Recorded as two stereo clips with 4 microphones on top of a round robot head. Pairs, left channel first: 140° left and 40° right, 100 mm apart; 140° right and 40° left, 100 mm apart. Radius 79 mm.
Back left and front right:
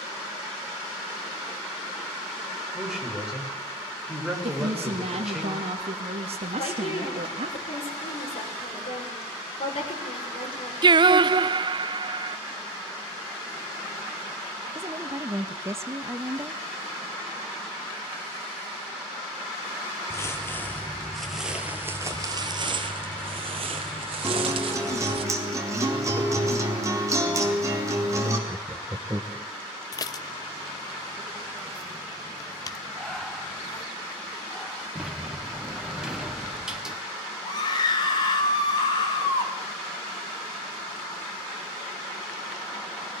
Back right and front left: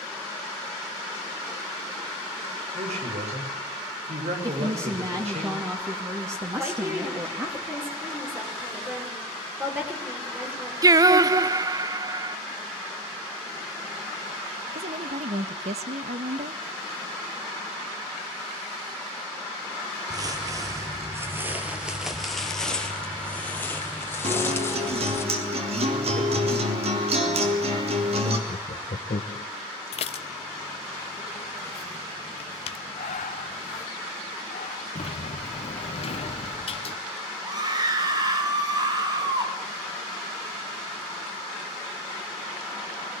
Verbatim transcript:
No, she wasn't. You if Lucy Madge had gone off with Maurice the Mustang, what would happen? Dude! Isn't anybody going to kiss me, I wonder?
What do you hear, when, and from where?
2.7 s a man speaking: 45° left, 7.5 m
4.4 s a woman speaking: 20° right, 2.5 m
6.6 s a woman speaking: 110° left, 7.5 m
10.8 s singing: 10° right, 0.6 m
14.8 s a woman speaking: 25° left, 1.4 m
20.1 s footsteps: 85° left, 1.7 m; by 25.2 s 70° right, 2.5 m
24.2 s a guitar: 20° left, 4.5 m
28.5 s laughter: 115° right, 1.1 m
29.9 s dishes clattering: 165° right, 0.9 m
33.0 s breathing: 135° right, 1.4 m
35.0 s a sliding door: 125° right, 1.3 m
37.5 s a scream: 95° left, 4.5 m